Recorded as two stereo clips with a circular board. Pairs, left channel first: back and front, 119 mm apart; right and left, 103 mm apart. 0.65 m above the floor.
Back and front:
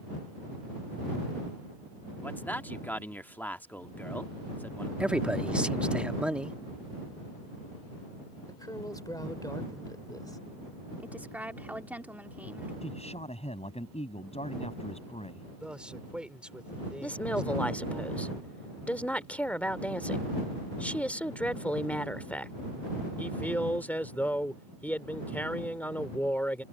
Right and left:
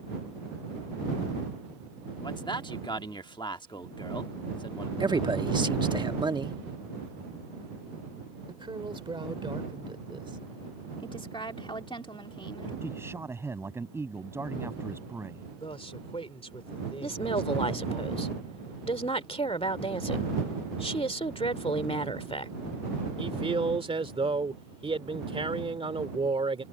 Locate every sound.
2.2 s a man speaking: 110° right
5.0 s a man speaking: 75° left
8.5 s a woman speaking: 125° left
11.0 s a woman speaking: 75° right
12.8 s a man speaking: 155° left
15.6 s a man speaking: 80° right
17.0 s a woman speaking: 105° right
23.2 s a man speaking: 105° left